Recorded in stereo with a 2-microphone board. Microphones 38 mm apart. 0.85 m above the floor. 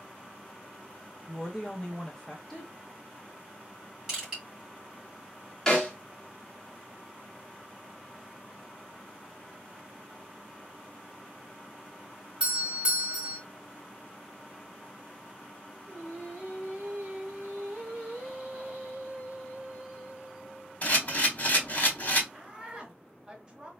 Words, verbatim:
You're the only one affected?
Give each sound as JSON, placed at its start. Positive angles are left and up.
{"t": 1.3, "sound": "a woman speaking", "side_deg": 5, "distance_m": 0.6}
{"t": 4.1, "sound": "crushing", "side_deg": -20, "distance_m": 2.5}
{"t": 5.7, "sound": "a snare drum", "side_deg": 15, "distance_m": 1.0}
{"t": 12.4, "sound": "a doorbell", "side_deg": -25, "distance_m": 1.1}
{"t": 15.9, "sound": "singing", "side_deg": -35, "distance_m": 1.9}
{"t": 20.8, "sound": "a camera shutter", "side_deg": 40, "distance_m": 1.0}
{"t": 22.3, "sound": "a woman speaking", "side_deg": -20, "distance_m": 1.1}